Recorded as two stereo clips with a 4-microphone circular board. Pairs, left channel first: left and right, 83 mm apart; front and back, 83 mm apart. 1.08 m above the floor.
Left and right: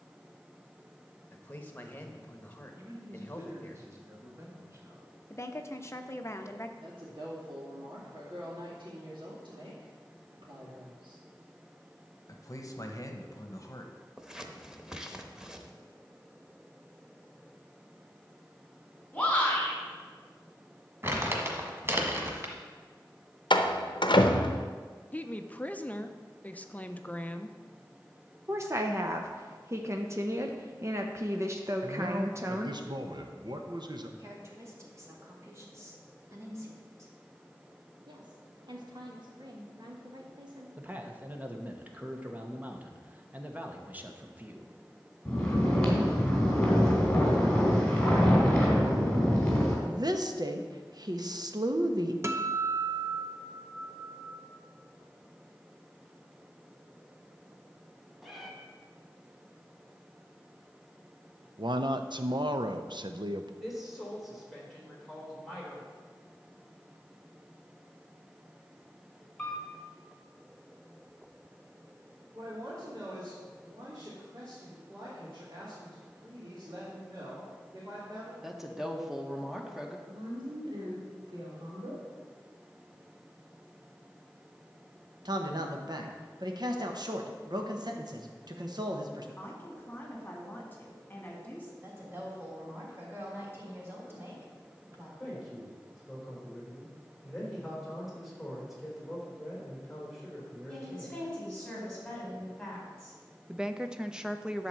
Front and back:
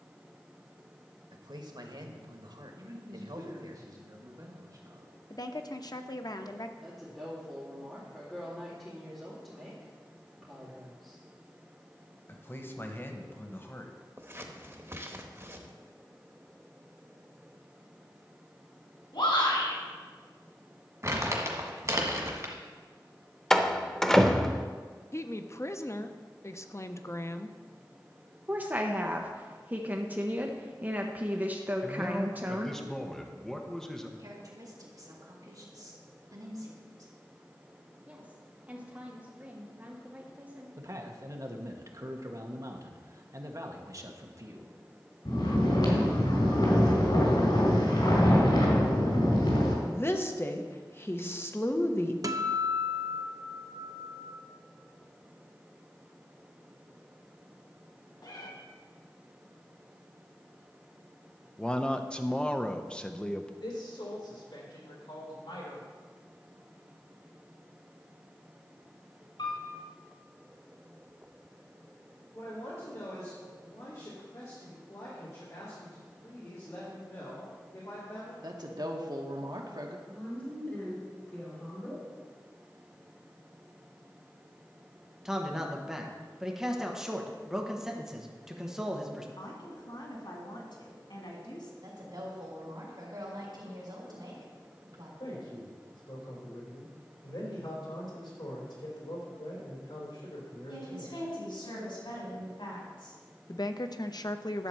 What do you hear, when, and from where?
1.3 s a man speaking: 160° left, 1.3 m
2.8 s a man speaking: 145° right, 2.0 m
5.3 s a woman speaking: 40° left, 0.7 m
6.8 s a woman speaking: 90° right, 2.5 m
12.3 s a man speaking: 60° left, 1.1 m
14.2 s scissors: 165° right, 0.9 m
19.1 s a shout: 15° left, 3.5 m
21.0 s crumpling: 140° right, 1.4 m
23.5 s a door slam: 85° left, 0.7 m
25.1 s a woman speaking: 30° left, 0.6 m
28.5 s a woman speaking: 120° right, 0.7 m
31.8 s a man speaking: 85° right, 1.0 m
34.2 s a woman speaking: 140° right, 2.0 m
38.1 s a woman speaking: 110° right, 2.0 m
40.8 s a man speaking: 155° right, 1.0 m
45.2 s snoring: 15° left, 2.5 m
49.9 s a woman speaking: 60° right, 0.8 m
52.2 s a guitar: 145° right, 0.6 m
58.2 s a cat meowing: straight ahead, 1.5 m
61.6 s a man speaking: 75° right, 0.6 m
63.6 s a woman speaking: straight ahead, 3 m
69.4 s a piano: 5° left, 4 m
72.3 s a man speaking: 40° right, 2.5 m
78.4 s a woman speaking: 175° right, 1.3 m
80.1 s a woman speaking: 70° right, 2.5 m
85.2 s a man speaking: 95° right, 1.1 m
89.4 s a woman speaking: 25° left, 2.5 m
91.8 s a woman speaking: 150° right, 3 m
95.2 s a man speaking: straight ahead, 3.5 m
100.7 s a woman speaking: 10° left, 4.5 m
103.5 s a woman speaking: 10° right, 0.6 m